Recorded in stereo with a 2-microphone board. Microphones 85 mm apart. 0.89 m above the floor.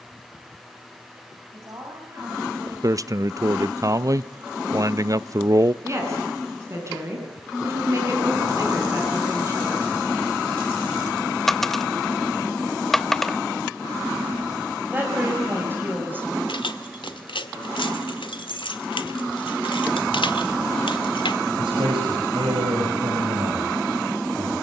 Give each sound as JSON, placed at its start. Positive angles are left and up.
{"t": 1.5, "sound": "a woman speaking", "side_deg": -35, "distance_m": 7.0}
{"t": 2.8, "sound": "a man speaking", "side_deg": -45, "distance_m": 0.6}
{"t": 5.8, "sound": "a woman speaking", "side_deg": -35, "distance_m": 7.5}
{"t": 11.5, "sound": "a dropped coin", "side_deg": 5, "distance_m": 0.7}
{"t": 14.9, "sound": "a woman speaking", "side_deg": -25, "distance_m": 6.5}
{"t": 16.5, "sound": "keys jangling", "side_deg": 85, "distance_m": 1.7}
{"t": 21.6, "sound": "a man speaking", "side_deg": -80, "distance_m": 6.5}